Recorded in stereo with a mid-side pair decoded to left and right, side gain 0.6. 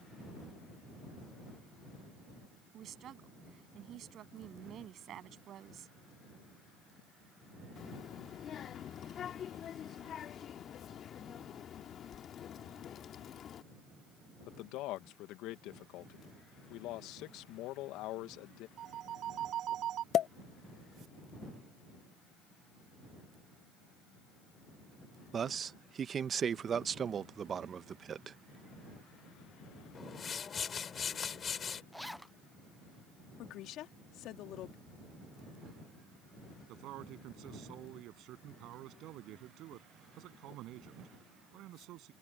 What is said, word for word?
We struggled, and he struck me many savage blows. None. Captain was his parachute was But the dogs were the great difficulty. We lost six mortal hours a day. Thus, he came safe without stumble to the bottom of the pit. Grisha, said the little... Authority consists solely of certain powers delegated to it as a common agent by an associate.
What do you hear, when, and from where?
2.7 s a woman speaking: 50° right
7.8 s a child speaking: 45° left
14.5 s a man speaking: 70° left
18.8 s a phone ringing: 50° right
20.1 s a pop: 45° left
25.3 s a man speaking: 35° right
29.9 s a whoosh: 35° left
31.9 s a zipper: 5° left
33.4 s a woman speaking: 60° left
34.9 s a thud: 50° right
36.7 s a man speaking: 65° right